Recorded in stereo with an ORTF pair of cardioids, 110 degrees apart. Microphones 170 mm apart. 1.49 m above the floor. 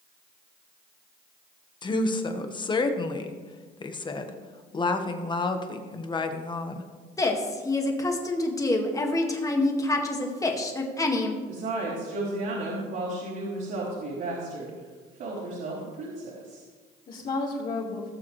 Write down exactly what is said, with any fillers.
Do so, certainly, they said, laughing loudly and riding on. This he is accustomed to do every time he catches a fish of any... Besides, Josiana, while she knew herself to be a bastard, felt herself a princess. The smallest robe of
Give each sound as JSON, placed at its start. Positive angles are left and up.
{"t": 1.8, "sound": "a woman speaking", "azimuth_deg": 25, "distance_m": 1.3}
{"t": 7.2, "sound": "a woman speaking", "azimuth_deg": 20, "distance_m": 1.9}
{"t": 11.5, "sound": "a woman speaking", "azimuth_deg": -65, "distance_m": 3.5}
{"t": 17.1, "sound": "a woman speaking", "azimuth_deg": 60, "distance_m": 4.0}